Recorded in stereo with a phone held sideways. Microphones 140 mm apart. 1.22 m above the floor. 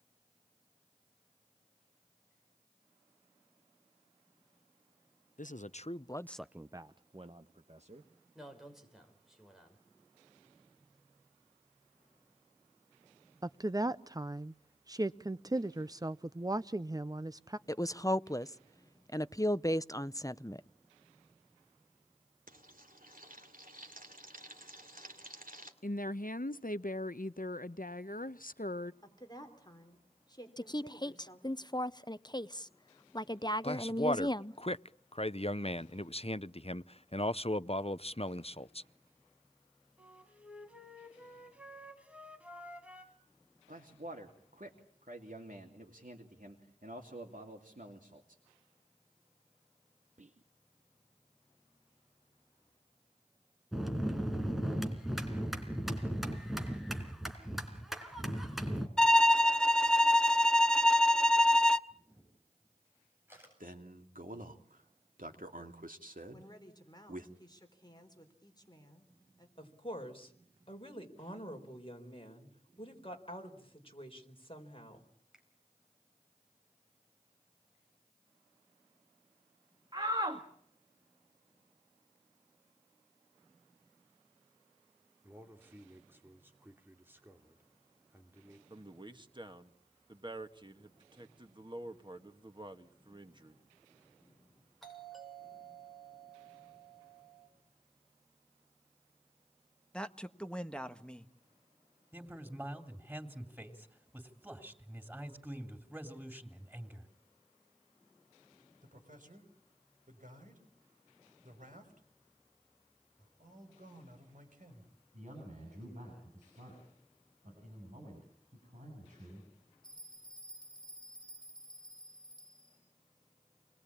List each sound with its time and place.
5.4 s a man speaking: 70° left (ahead or behind), 0.8 m; by 8.1 s 55° right (ahead or behind), 1.6 m
8.3 s a man speaking: 5° right (ahead or behind), 6 m
13.4 s a woman speaking: 25° right (ahead or behind), 0.5 m
17.7 s a woman speaking: 25° left (ahead or behind), 0.6 m
22.5 s frying: 80° right, 2.5 m
25.8 s a woman speaking: 80° left, 0.6 m
29.0 s a woman speaking: 30° left (ahead or behind), 3.5 m
30.6 s a woman speaking: 30° left (ahead or behind), 0.6 m
33.6 s a man speaking: 45° left (ahead or behind), 0.6 m
40.0 s a flute: 10° right (ahead or behind), 2.5 m
43.7 s a man speaking: 75° right (ahead or behind), 2.5 m
50.2 s whispering: 60° right (ahead or behind), 0.7 m
53.7 s a bell: centre (ahead or behind), 3 m
59.0 s a violin: 5° left (ahead or behind), 0.7 m
61.9 s a camera shutter: 15° right (ahead or behind), 9.5 m
63.6 s a man speaking: 80° right, 2.5 m
66.3 s a woman speaking: 30° left (ahead or behind), 4 m
69.6 s a woman speaking: 40° left (ahead or behind), 4.5 m
75.3 s a finger snap: 5° right (ahead or behind), 5 m
79.9 s a shout: 30° right (ahead or behind), 1.7 m
85.2 s a man speaking: 15° right (ahead or behind), 3 m
88.7 s a man speaking: 35° right (ahead or behind), 1.5 m
94.8 s a doorbell: centre (ahead or behind), 7 m
99.9 s a man speaking: 5° left (ahead or behind), 1.4 m
102.1 s a man speaking: 15° right (ahead or behind), 3 m
108.8 s a man speaking: 65° right (ahead or behind), 5.5 m
115.1 s a man speaking: 60° right (ahead or behind), 8.5 m
119.8 s a bell: 30° left (ahead or behind), 8.5 m